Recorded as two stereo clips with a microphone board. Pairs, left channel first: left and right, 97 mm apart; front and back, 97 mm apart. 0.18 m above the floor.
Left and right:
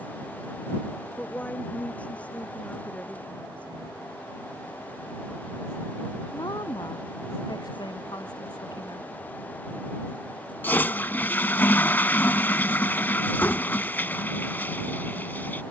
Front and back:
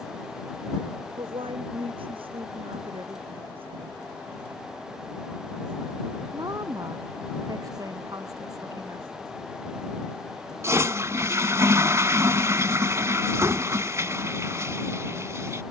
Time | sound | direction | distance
1.2 | a woman speaking | 165° left | ?
6.3 | a woman speaking | 130° left | ?
10.6 | a toilet flushing | 145° left | ?